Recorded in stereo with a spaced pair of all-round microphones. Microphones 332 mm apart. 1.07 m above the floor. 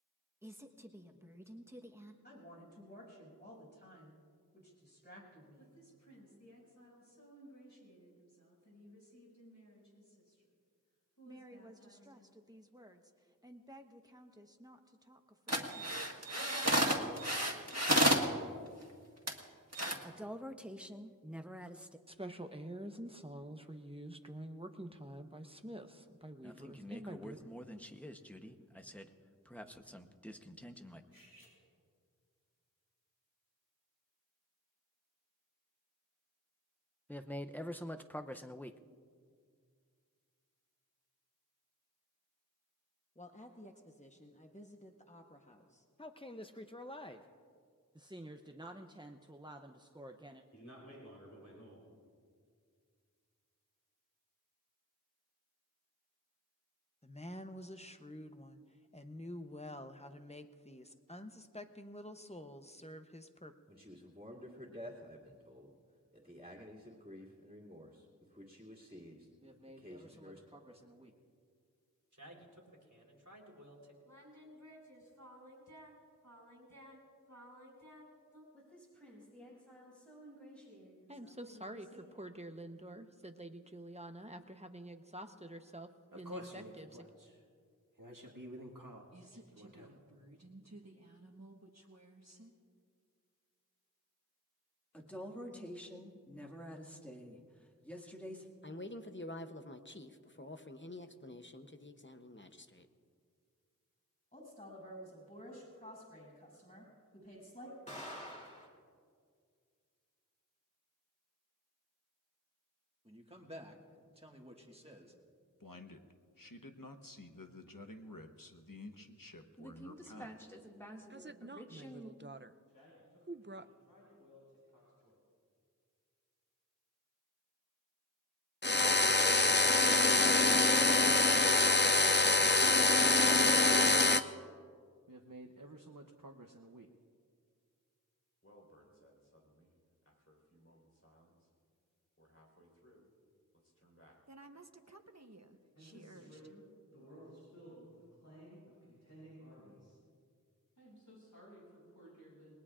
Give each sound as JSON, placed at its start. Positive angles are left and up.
{"t": 0.4, "sound": "a woman speaking", "side_deg": -10, "distance_m": 1.1}
{"t": 2.2, "sound": "a woman speaking", "side_deg": 30, "distance_m": 6.5}
{"t": 5.6, "sound": "a woman speaking", "side_deg": 60, "distance_m": 6.0}
{"t": 11.2, "sound": "a woman speaking", "side_deg": -10, "distance_m": 1.0}
{"t": 15.5, "sound": "a drill", "side_deg": -50, "distance_m": 1.6}
{"t": 20.0, "sound": "a woman speaking", "side_deg": -5, "distance_m": 0.8}
{"t": 22.1, "sound": "a woman speaking", "side_deg": -15, "distance_m": 0.9}
{"t": 26.4, "sound": "a man speaking", "side_deg": 5, "distance_m": 0.8}
{"t": 31.1, "sound": "cutlery clinking", "side_deg": 45, "distance_m": 4.0}
{"t": 37.1, "sound": "a man speaking", "side_deg": 5, "distance_m": 0.5}
{"t": 43.1, "sound": "a woman speaking", "side_deg": 20, "distance_m": 0.9}
{"t": 46.0, "sound": "a man speaking", "side_deg": 15, "distance_m": 0.6}
{"t": 48.0, "sound": "a woman speaking", "side_deg": -15, "distance_m": 0.6}
{"t": 50.5, "sound": "a man speaking", "side_deg": 55, "distance_m": 4.0}
{"t": 57.0, "sound": "a woman speaking", "side_deg": 20, "distance_m": 0.7}
{"t": 63.7, "sound": "a man speaking", "side_deg": -20, "distance_m": 2.0}
{"t": 69.4, "sound": "a man speaking", "side_deg": -20, "distance_m": 1.4}
{"t": 72.1, "sound": "a man speaking", "side_deg": -60, "distance_m": 4.0}
{"t": 74.0, "sound": "singing", "side_deg": -60, "distance_m": 5.5}
{"t": 78.5, "sound": "a woman speaking", "side_deg": 5, "distance_m": 7.0}
{"t": 81.1, "sound": "a woman speaking", "side_deg": -20, "distance_m": 0.9}
{"t": 86.1, "sound": "a man speaking", "side_deg": -70, "distance_m": 1.6}
{"t": 89.1, "sound": "a woman speaking", "side_deg": -50, "distance_m": 1.2}
{"t": 94.9, "sound": "a woman speaking", "side_deg": 5, "distance_m": 1.9}
{"t": 98.6, "sound": "a woman speaking", "side_deg": 35, "distance_m": 0.8}
{"t": 104.3, "sound": "a woman speaking", "side_deg": 25, "distance_m": 7.5}
{"t": 107.9, "sound": "an explosion", "side_deg": 20, "distance_m": 3.0}
{"t": 113.0, "sound": "a man speaking", "side_deg": -20, "distance_m": 1.5}
{"t": 115.6, "sound": "a man speaking", "side_deg": 75, "distance_m": 1.0}
{"t": 119.6, "sound": "a woman speaking", "side_deg": 5, "distance_m": 1.9}
{"t": 121.1, "sound": "a woman speaking", "side_deg": -35, "distance_m": 0.5}
{"t": 122.7, "sound": "a man speaking", "side_deg": 75, "distance_m": 4.5}
{"t": 128.6, "sound": "a drill", "side_deg": 35, "distance_m": 0.5}
{"t": 135.1, "sound": "a man speaking", "side_deg": -70, "distance_m": 0.8}
{"t": 138.4, "sound": "a man speaking", "side_deg": 40, "distance_m": 4.5}
{"t": 144.3, "sound": "a woman speaking", "side_deg": -55, "distance_m": 0.9}
{"t": 145.8, "sound": "a man speaking", "side_deg": 50, "distance_m": 7.0}
{"t": 150.8, "sound": "a woman speaking", "side_deg": 60, "distance_m": 6.5}